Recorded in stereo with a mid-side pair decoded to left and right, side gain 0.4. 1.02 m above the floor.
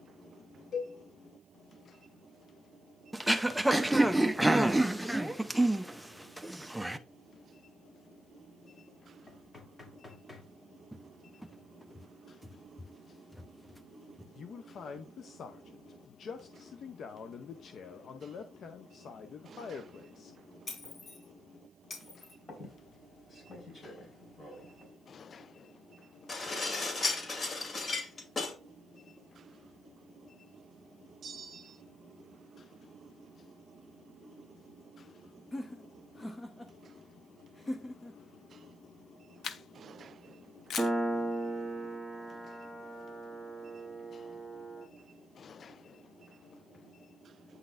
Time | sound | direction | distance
0.7 | a cowbell | 60° left | 3.5 m
3.1 | throat clearing | 5° right | 0.7 m
9.3 | knocking | 30° left | 2.5 m
10.9 | a cupboard door | 5° left | 0.8 m
14.3 | a man speaking | 65° left | 0.6 m
20.7 | breaking glass | 45° left | 3.5 m
22.5 | a squeak | 40° left | 4 m
26.3 | dishes clattering | 40° left | 3 m
31.2 | a bell | 60° right | 1.2 m
35.5 | laughter | 25° left | 1.0 m
39.4 | a camera shutter | 65° left | 0.7 m
40.8 | a piano | 5° left | 1.6 m